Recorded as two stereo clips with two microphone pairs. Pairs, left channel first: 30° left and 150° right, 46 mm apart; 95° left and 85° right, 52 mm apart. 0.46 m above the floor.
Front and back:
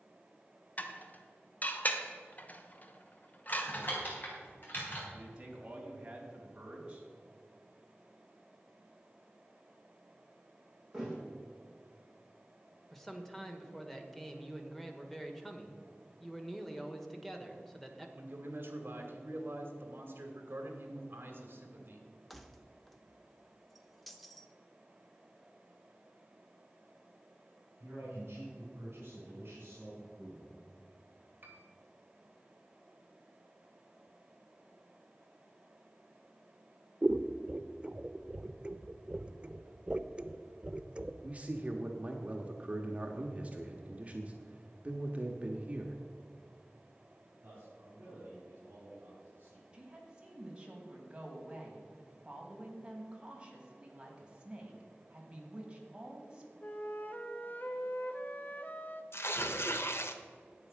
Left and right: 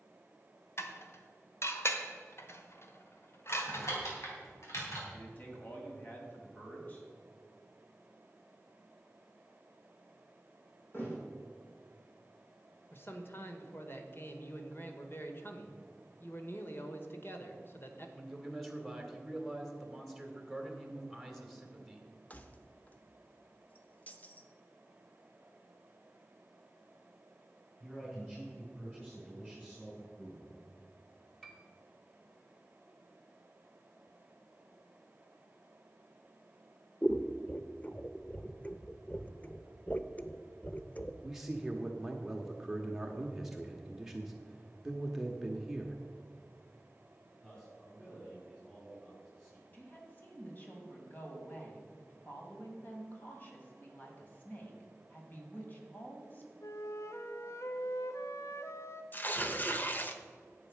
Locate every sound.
0.8 s dishes clattering: 80° left, 1.0 m
3.5 s typing on a keyboard: 75° left, 3.5 m
5.1 s a man speaking: 145° left, 2.5 m
10.9 s a thud: 135° left, 4.5 m
12.9 s a man speaking: 115° left, 1.3 m
18.2 s a man speaking: straight behind, 2 m
22.3 s keys jangling: 120° left, 0.7 m
27.8 s a man speaking: 170° left, 4.5 m
31.4 s a piano: straight behind, 1.7 m
37.0 s scissors: 150° left, 0.5 m
41.2 s a man speaking: 165° right, 0.9 m
47.4 s a man speaking: 165° left, 4.5 m
49.7 s a woman speaking: 145° left, 2.5 m
56.6 s a flute: 85° left, 0.8 m
59.1 s tearing paper: 40° left, 0.8 m